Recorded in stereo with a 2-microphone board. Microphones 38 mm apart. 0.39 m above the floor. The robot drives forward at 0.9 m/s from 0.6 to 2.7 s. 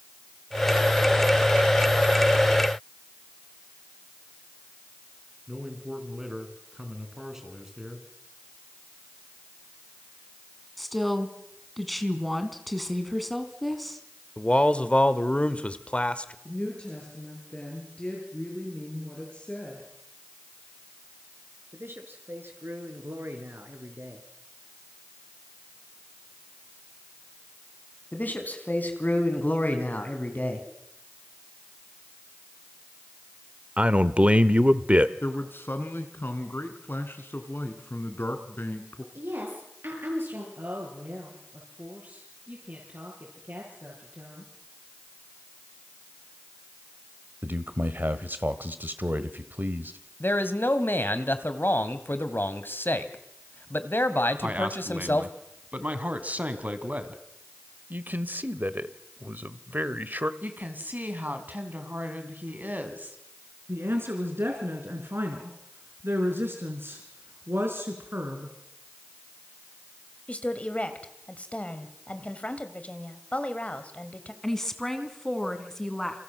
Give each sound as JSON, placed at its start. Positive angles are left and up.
{"t": 5.5, "sound": "a man speaking", "side_deg": -10, "distance_m": 4.5}
{"t": 10.8, "sound": "a woman speaking", "side_deg": 5, "distance_m": 3.0}
{"t": 14.4, "sound": "a man speaking", "side_deg": 30, "distance_m": 1.5}
{"t": 16.4, "sound": "a woman speaking", "side_deg": 30, "distance_m": 7.5}
{"t": 21.7, "sound": "a man speaking", "side_deg": -75, "distance_m": 4.5}
{"t": 28.1, "sound": "a man speaking", "side_deg": 50, "distance_m": 4.0}
{"t": 33.8, "sound": "a man speaking", "side_deg": -30, "distance_m": 0.9}
{"t": 35.2, "sound": "a man speaking", "side_deg": 65, "distance_m": 3.5}
{"t": 39.1, "sound": "a woman speaking", "side_deg": -65, "distance_m": 8.5}
{"t": 40.6, "sound": "a woman speaking", "side_deg": -55, "distance_m": 6.5}
{"t": 47.4, "sound": "a man speaking", "side_deg": -55, "distance_m": 1.4}
{"t": 50.2, "sound": "a man speaking", "side_deg": 65, "distance_m": 1.9}
{"t": 54.4, "sound": "a man speaking", "side_deg": -40, "distance_m": 2.5}
{"t": 57.9, "sound": "a man speaking", "side_deg": -50, "distance_m": 1.3}
{"t": 60.4, "sound": "a woman speaking", "side_deg": -50, "distance_m": 4.0}
{"t": 63.7, "sound": "a woman speaking", "side_deg": -70, "distance_m": 4.0}
{"t": 70.3, "sound": "a woman speaking", "side_deg": 35, "distance_m": 2.5}
{"t": 74.4, "sound": "a woman speaking", "side_deg": 10, "distance_m": 3.0}